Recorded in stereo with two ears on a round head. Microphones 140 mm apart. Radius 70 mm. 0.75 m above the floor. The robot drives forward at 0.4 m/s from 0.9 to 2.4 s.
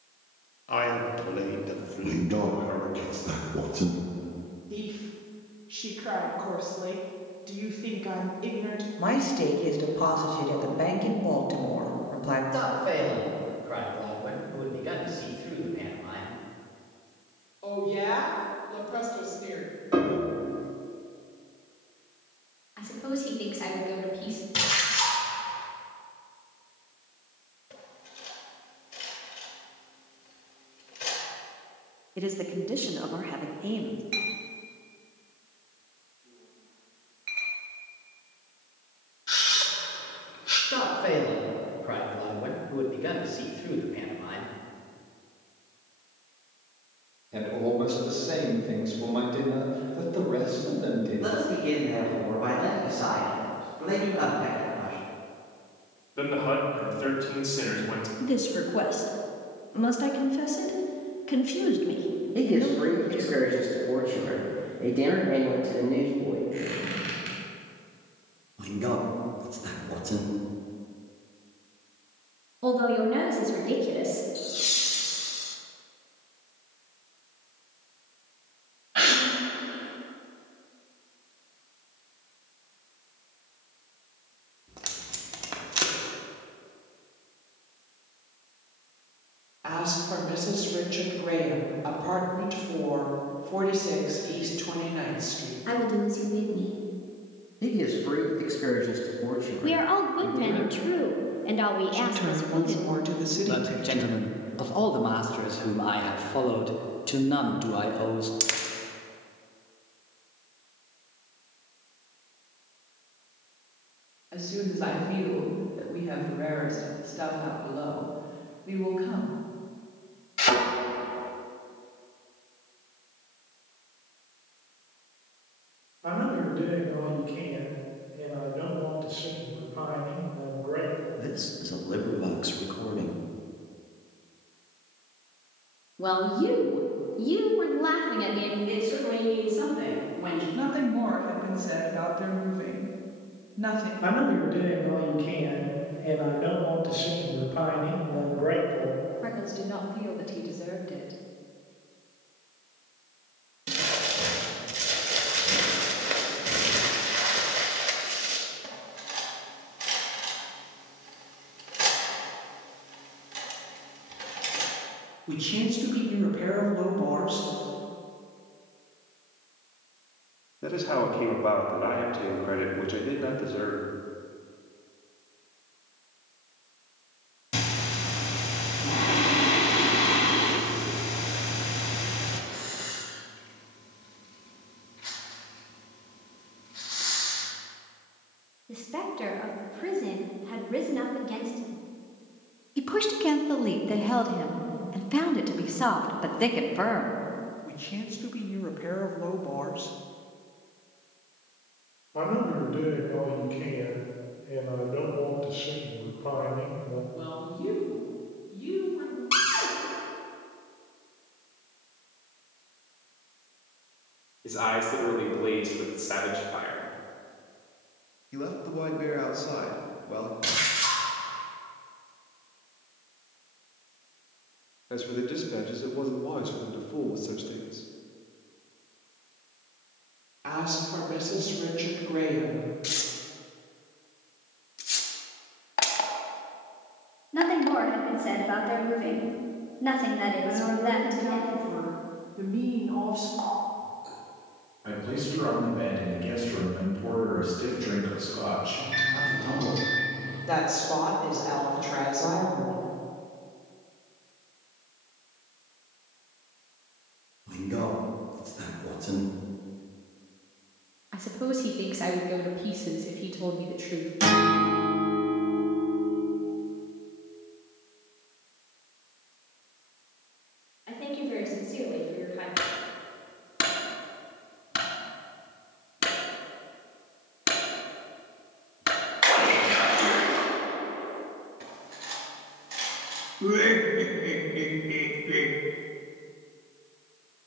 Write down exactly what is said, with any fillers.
I have played the flute. No, okay, what's an Thief, she cried coarsely. Do you think I'm ignorant? My stake is deposited at the bank in Baltimore, replied. Stop failing, cried Baldwin, who had begun to see through the pantomime. Oh, yeah? Lepresto sneered. I suppose he thinks I will go to peace. It is the condition of our having aims. Stop failing, cried Gladwin, who had begun to see through the pantomime. And almost the same things for my dinner that the rest of them did. Let us begin, therefore, by laying aside aims, for they do not affect our pleasure. Then the hut and the thirteen sinners went. This request, must I confess it, confused me. He gives no free excursions to four children, a dinner annual to the newsboy. My God, what's that, Watson? Although your nose is ridiculous. Ask for Missus Richard Graham, apartment four, forty-six East twenty-ninth Street. I will do as you bid me. He gives free excursions to four children. We are all good men and true, and all we she ask is once more to the city but, preacher. Gentlemen, of all the masters whom I have followed, to none do I owe. As soon as I feel that we have the rarest of the stuff out below, we will come. I know you're doing all you can, and I don't want to seem repining and ungrateful. This is a LibriVox recording. Well, you, you were laughing at me. It certainly means something when you... Nothing more had been said about their moving. Nothing. I know you're doing all you can, and I don't want to seem repining and ungrateful. Freckles did not feel that he deserved it. We chance to be near a pair of low bars. That is how it came about that I have taken credit which I did not deserve. The specter of the prison had risen up against him. He pushed against the leaf that held him, and found it to be soft, but thick and firm. We chanced to be near a pair of low bars. I know you're doing all you can, and I don't want to seem repining and... Well, you, you were... His eyes literally blazed with savage fire. He left the white bear outside. Well... As for the dispatches, it wasn't wise for them to fool with such things. Ask for Missus Richard Graham. Nothing more had been said about their moving. Nothing, that is, from them to him. For the meaning of... I placed her on the bed in the guest room and poured her a stiff drink of scotch. Half a tumbler. That spot is Alcatraz Island. My God, what's that, Watson? I suppose he thinks I would go to pieces if he told me the truth. I thank you very sincerely for your kind... What have you got here?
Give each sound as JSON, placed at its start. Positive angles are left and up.
{"t": 0.7, "sound": "a man speaking", "side_deg": 50, "distance_m": 0.8}
{"t": 2.0, "sound": "a man speaking", "side_deg": -45, "distance_m": 0.5}
{"t": 4.7, "sound": "a woman speaking", "side_deg": -30, "distance_m": 0.8}
{"t": 9.0, "sound": "a woman speaking", "side_deg": 60, "distance_m": 1.0}
{"t": 12.5, "sound": "a man speaking", "side_deg": -30, "distance_m": 2.5}
{"t": 17.6, "sound": "a woman speaking", "side_deg": 30, "distance_m": 2.0}
{"t": 19.9, "sound": "a piano", "side_deg": -25, "distance_m": 1.2}
{"t": 22.8, "sound": "a woman speaking", "side_deg": 10, "distance_m": 1.8}
{"t": 24.5, "sound": "a splash", "side_deg": 35, "distance_m": 2.0}
{"t": 27.7, "sound": "cutlery clinking", "side_deg": 50, "distance_m": 1.6}
{"t": 32.2, "sound": "a man speaking", "side_deg": -15, "distance_m": 0.5}
{"t": 34.1, "sound": "a clink", "side_deg": -65, "distance_m": 1.2}
{"t": 39.3, "sound": "a camera shutter", "side_deg": 25, "distance_m": 1.3}
{"t": 40.7, "sound": "a man speaking", "side_deg": 55, "distance_m": 0.9}
{"t": 47.3, "sound": "a man speaking", "side_deg": -40, "distance_m": 2.0}
{"t": 51.2, "sound": "a man speaking", "side_deg": -60, "distance_m": 2.5}
{"t": 56.2, "sound": "a man speaking", "side_deg": 20, "distance_m": 1.9}
{"t": 58.2, "sound": "a woman speaking", "side_deg": 45, "distance_m": 0.7}
{"t": 62.4, "sound": "a man speaking", "side_deg": -15, "distance_m": 0.9}
{"t": 66.5, "sound": "a squeak", "side_deg": -65, "distance_m": 1.9}
{"t": 68.6, "sound": "a man speaking", "side_deg": -40, "distance_m": 1.3}
{"t": 72.6, "sound": "a man speaking", "side_deg": -35, "distance_m": 1.3}
{"t": 74.3, "sound": "laughter", "side_deg": 45, "distance_m": 0.6}
{"t": 79.0, "sound": "a gasp", "side_deg": -80, "distance_m": 2.0}
{"t": 84.7, "sound": "tape being pulled", "side_deg": -25, "distance_m": 0.7}
{"t": 89.6, "sound": "a woman speaking", "side_deg": -30, "distance_m": 1.7}
{"t": 95.7, "sound": "a woman speaking", "side_deg": 70, "distance_m": 1.2}
{"t": 97.6, "sound": "a man speaking", "side_deg": 20, "distance_m": 0.7}
{"t": 99.6, "sound": "a woman speaking", "side_deg": 35, "distance_m": 0.5}
{"t": 101.9, "sound": "a woman speaking", "side_deg": -40, "distance_m": 0.6}
{"t": 103.5, "sound": "a man speaking", "side_deg": 35, "distance_m": 0.6}
{"t": 108.4, "sound": "a dropped coin", "side_deg": -50, "distance_m": 0.6}
{"t": 114.3, "sound": "a woman speaking", "side_deg": -15, "distance_m": 2.0}
{"t": 120.4, "sound": "a thud", "side_deg": 45, "distance_m": 1.2}
{"t": 126.0, "sound": "a man speaking", "side_deg": -65, "distance_m": 2.5}
{"t": 131.2, "sound": "a man speaking", "side_deg": 55, "distance_m": 0.9}
{"t": 136.0, "sound": "a woman speaking", "side_deg": 25, "distance_m": 0.9}
{"t": 138.7, "sound": "a woman speaking", "side_deg": -50, "distance_m": 2.0}
{"t": 140.5, "sound": "a woman speaking", "side_deg": -25, "distance_m": 1.1}
{"t": 144.0, "sound": "a man speaking", "side_deg": 55, "distance_m": 1.8}
{"t": 149.2, "sound": "a woman speaking", "side_deg": 15, "distance_m": 1.2}
{"t": 153.7, "sound": "crumpling", "side_deg": -45, "distance_m": 0.7}
{"t": 158.6, "sound": "cutlery clinking", "side_deg": -55, "distance_m": 1.1}
{"t": 165.3, "sound": "a man speaking", "side_deg": -50, "distance_m": 1.6}
{"t": 170.6, "sound": "a man speaking", "side_deg": 25, "distance_m": 0.9}
{"t": 177.5, "sound": "breathing", "side_deg": 45, "distance_m": 0.8}
{"t": 182.5, "sound": "a hiss", "side_deg": 25, "distance_m": 1.8}
{"t": 188.7, "sound": "a woman speaking", "side_deg": -5, "distance_m": 1.0}
{"t": 192.8, "sound": "a woman speaking", "side_deg": 5, "distance_m": 0.5}
{"t": 197.7, "sound": "a man speaking", "side_deg": 15, "distance_m": 0.6}
{"t": 202.1, "sound": "a man speaking", "side_deg": 35, "distance_m": 1.8}
{"t": 207.1, "sound": "a woman speaking", "side_deg": 25, "distance_m": 2.0}
{"t": 209.3, "sound": "a cupboard door", "side_deg": 35, "distance_m": 0.9}
{"t": 214.4, "sound": "a man speaking", "side_deg": 25, "distance_m": 2.0}
{"t": 218.3, "sound": "a man speaking", "side_deg": 60, "distance_m": 0.9}
{"t": 220.4, "sound": "a splash", "side_deg": -55, "distance_m": 1.9}
{"t": 224.9, "sound": "a man speaking", "side_deg": 35, "distance_m": 0.7}
{"t": 230.4, "sound": "a woman speaking", "side_deg": -50, "distance_m": 1.7}
{"t": 232.8, "sound": "tearing paper", "side_deg": 65, "distance_m": 0.7}
{"t": 235.8, "sound": "an alarm clock", "side_deg": 55, "distance_m": 0.6}
{"t": 237.3, "sound": "a woman speaking", "side_deg": 10, "distance_m": 1.1}
{"t": 240.4, "sound": "a woman speaking", "side_deg": -55, "distance_m": 0.8}
{"t": 243.4, "sound": "a running tap", "side_deg": -80, "distance_m": 2.0}
{"t": 244.8, "sound": "a man speaking", "side_deg": -35, "distance_m": 1.9}
{"t": 248.8, "sound": "a microwave", "side_deg": -45, "distance_m": 2.0}
{"t": 250.5, "sound": "a woman speaking", "side_deg": 0, "distance_m": 2.5}
{"t": 257.5, "sound": "a man speaking", "side_deg": -70, "distance_m": 2.5}
{"t": 261.1, "sound": "a woman speaking", "side_deg": -20, "distance_m": 0.5}
{"t": 264.2, "sound": "a guitar", "side_deg": -45, "distance_m": 1.2}
{"t": 270.9, "sound": "a woman speaking", "side_deg": 45, "distance_m": 2.0}
{"t": 272.6, "sound": "a clunk", "side_deg": 70, "distance_m": 1.4}
{"t": 279.2, "sound": "a splash", "side_deg": -30, "distance_m": 2.0}
{"t": 281.6, "sound": "cutlery clinking", "side_deg": -70, "distance_m": 1.8}
{"t": 283.4, "sound": "laughter", "side_deg": -45, "distance_m": 1.1}